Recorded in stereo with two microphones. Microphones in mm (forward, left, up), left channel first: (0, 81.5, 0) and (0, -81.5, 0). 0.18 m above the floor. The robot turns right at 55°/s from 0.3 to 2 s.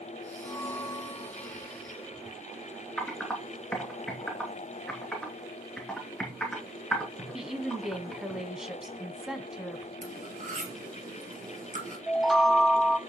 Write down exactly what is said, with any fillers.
He even gained her ladyship's consent to it.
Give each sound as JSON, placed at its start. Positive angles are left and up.
{"t": 0.4, "sound": "a bell", "side_deg": 20, "distance_m": 1.1}
{"t": 3.0, "sound": "typing on a keyboard", "side_deg": 5, "distance_m": 2.5}
{"t": 7.3, "sound": "a woman speaking", "side_deg": -5, "distance_m": 1.3}
{"t": 10.0, "sound": "cutlery clinking", "side_deg": -50, "distance_m": 2.0}
{"t": 12.1, "sound": "a chime", "side_deg": 0, "distance_m": 0.7}